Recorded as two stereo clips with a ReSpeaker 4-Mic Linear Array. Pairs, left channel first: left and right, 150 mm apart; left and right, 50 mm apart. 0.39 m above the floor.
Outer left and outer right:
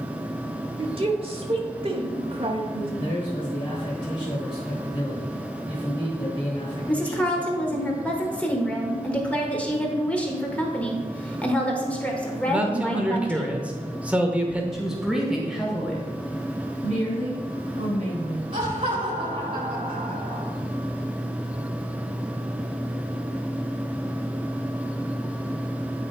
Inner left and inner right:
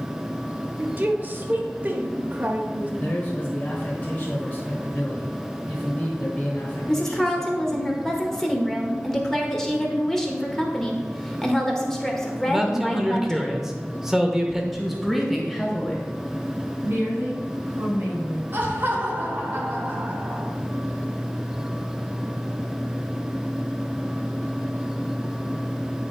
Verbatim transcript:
You sweet thing, cried. Theirs was the affectation of respectability, if indeed the being affectation. Missus Carleton was in her pleasant sitting room and declared that she had been wishing for company, and held up some strips of red About and white About two hundred curates, so the appendage was breathing heavily. Merely or mainly?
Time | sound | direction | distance
0.8 | a woman speaking | 40° right (ahead or behind) | 1.1 m
3.0 | a man speaking | 30° left (ahead or behind) | 1.3 m
6.9 | a woman speaking | 10° left (ahead or behind) | 1.1 m
12.5 | a man speaking | 10° right (ahead or behind) | 0.9 m
14.7 | a woman speaking | centre (ahead or behind) | 2.0 m
16.8 | a woman speaking | 45° right (ahead or behind) | 3.5 m
18.5 | laughter | 40° right (ahead or behind) | 1.9 m